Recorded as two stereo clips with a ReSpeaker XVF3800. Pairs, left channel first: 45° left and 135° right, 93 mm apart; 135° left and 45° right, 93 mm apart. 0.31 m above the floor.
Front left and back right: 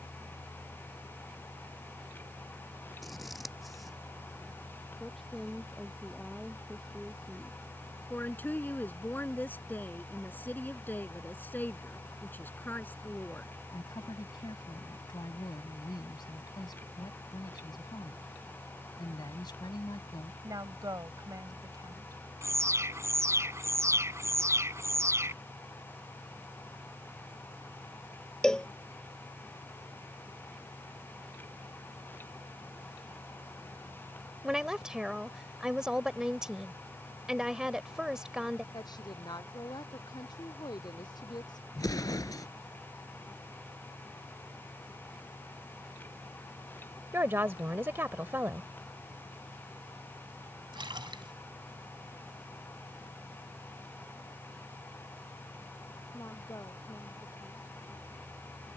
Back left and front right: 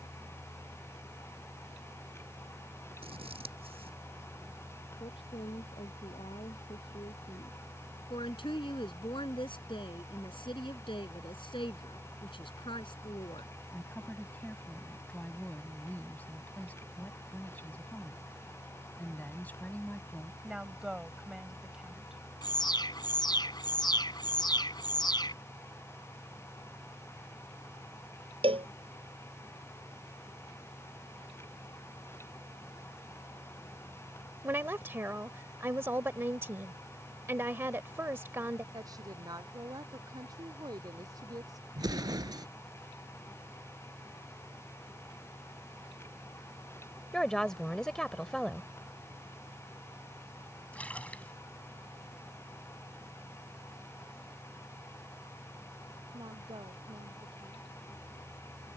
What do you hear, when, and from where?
3.0 s scissors: 45° right
5.0 s a woman speaking: 130° left
8.1 s a woman speaking: 115° left
13.7 s a woman speaking: 65° left
20.4 s a woman speaking: 125° right
22.4 s an alarm: 170° left
28.4 s a cowbell: 40° right
34.4 s a woman speaking: 60° right
38.7 s a woman speaking: 5° left
41.8 s an explosion: straight ahead
47.1 s a woman speaking: 150° right
50.7 s a splash: 150° right
56.1 s a woman speaking: 10° right